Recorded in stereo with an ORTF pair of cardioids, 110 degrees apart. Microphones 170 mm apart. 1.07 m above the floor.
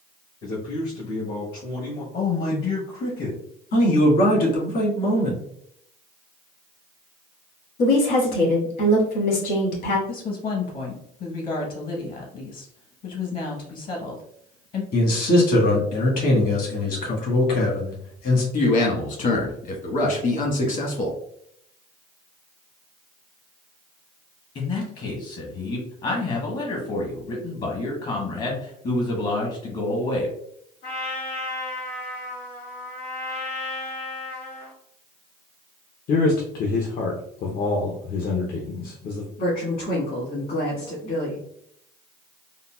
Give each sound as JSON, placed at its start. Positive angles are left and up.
{"t": 0.4, "sound": "a man speaking", "azimuth_deg": 65, "distance_m": 1.1}
{"t": 2.1, "sound": "a man speaking", "azimuth_deg": 55, "distance_m": 0.9}
{"t": 3.7, "sound": "a man speaking", "azimuth_deg": 65, "distance_m": 1.7}
{"t": 7.8, "sound": "a woman speaking", "azimuth_deg": 70, "distance_m": 1.7}
{"t": 10.1, "sound": "a woman speaking", "azimuth_deg": 55, "distance_m": 1.1}
{"t": 14.9, "sound": "a man speaking", "azimuth_deg": 60, "distance_m": 1.3}
{"t": 18.5, "sound": "a man speaking", "azimuth_deg": 50, "distance_m": 1.1}
{"t": 24.6, "sound": "a man speaking", "azimuth_deg": 50, "distance_m": 0.9}
{"t": 30.8, "sound": "a trumpet", "azimuth_deg": 70, "distance_m": 2.0}
{"t": 36.1, "sound": "a man speaking", "azimuth_deg": 65, "distance_m": 0.7}
{"t": 39.4, "sound": "a woman speaking", "azimuth_deg": 65, "distance_m": 1.6}